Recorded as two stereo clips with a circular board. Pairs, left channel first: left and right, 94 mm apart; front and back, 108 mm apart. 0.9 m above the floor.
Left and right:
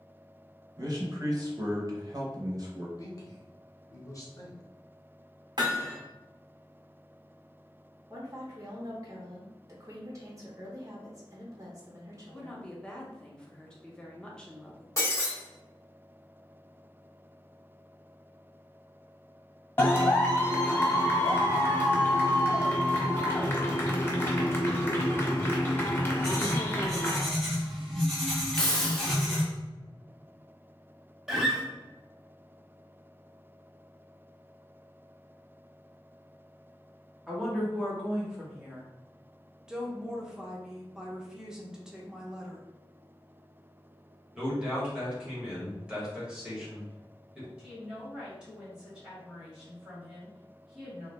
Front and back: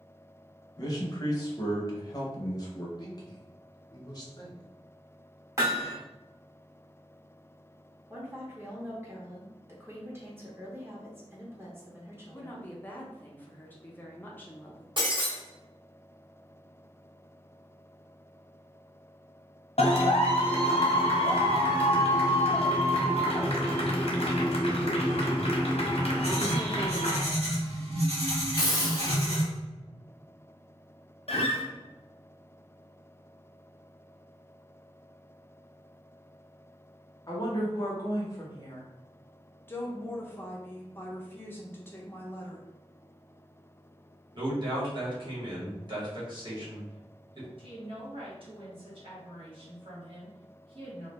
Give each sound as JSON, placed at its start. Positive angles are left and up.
{"t": 0.8, "sound": "a man speaking", "azimuth_deg": -50, "distance_m": 0.5}
{"t": 3.0, "sound": "a man speaking", "azimuth_deg": 45, "distance_m": 0.8}
{"t": 5.6, "sound": "hammering", "azimuth_deg": -125, "distance_m": 0.8}
{"t": 8.1, "sound": "a woman speaking", "azimuth_deg": -120, "distance_m": 0.6}
{"t": 12.2, "sound": "a woman speaking", "azimuth_deg": 25, "distance_m": 0.5}
{"t": 15.0, "sound": "breaking glass", "azimuth_deg": 145, "distance_m": 1.1}
{"t": 19.8, "sound": "a clap", "azimuth_deg": 25, "distance_m": 0.7}
{"t": 26.2, "sound": "writing", "azimuth_deg": 175, "distance_m": 1.3}
{"t": 28.6, "sound": "a hiss", "azimuth_deg": 10, "distance_m": 0.7}
{"t": 31.3, "sound": "a guitar", "azimuth_deg": -5, "distance_m": 0.5}
{"t": 37.3, "sound": "a woman speaking", "azimuth_deg": -10, "distance_m": 0.7}
{"t": 39.7, "sound": "a woman speaking", "azimuth_deg": -20, "distance_m": 0.5}
{"t": 44.3, "sound": "a man speaking", "azimuth_deg": -165, "distance_m": 1.1}
{"t": 47.6, "sound": "a woman speaking", "azimuth_deg": -170, "distance_m": 1.2}